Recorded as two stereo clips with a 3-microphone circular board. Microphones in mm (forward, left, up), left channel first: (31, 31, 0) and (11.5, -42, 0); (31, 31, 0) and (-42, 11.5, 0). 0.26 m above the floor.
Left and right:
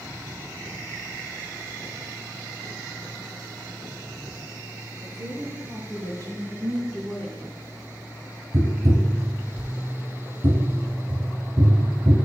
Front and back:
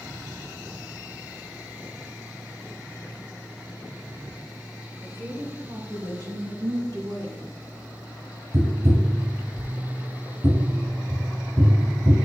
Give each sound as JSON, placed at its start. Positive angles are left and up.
{"t": 5.0, "sound": "a woman speaking", "azimuth_deg": -115, "distance_m": 2.5}
{"t": 8.5, "sound": "tapping", "azimuth_deg": -120, "distance_m": 0.8}